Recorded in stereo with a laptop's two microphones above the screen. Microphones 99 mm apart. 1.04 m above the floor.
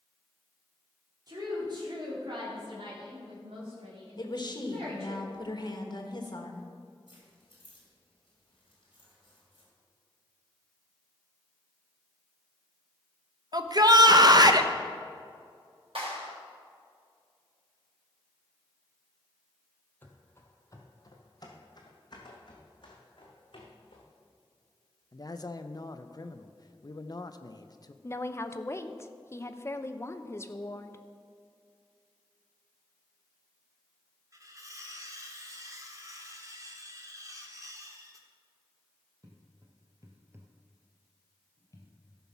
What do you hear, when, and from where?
1.3 s a woman speaking: 45° right (ahead or behind), 3 m; by 5.2 s 75° right (ahead or behind), 2.5 m
4.2 s a woman speaking: 50° left (ahead or behind), 1.5 m
7.1 s keys jangling: 60° left (ahead or behind), 3 m
13.5 s a shout: 45° right (ahead or behind), 0.6 m
15.9 s a clap: 75° right (ahead or behind), 4 m
20.0 s running footsteps: 20° left (ahead or behind), 1.1 m; by 24.1 s 60° left (ahead or behind), 3 m
25.1 s a man speaking: 45° left (ahead or behind), 0.5 m
28.0 s a woman speaking: 30° left (ahead or behind), 0.7 m
34.3 s cutlery clinking: 35° right (ahead or behind), 1.3 m
39.2 s footsteps: 45° right (ahead or behind), 2 m; by 42.4 s 40° left (ahead or behind), 2 m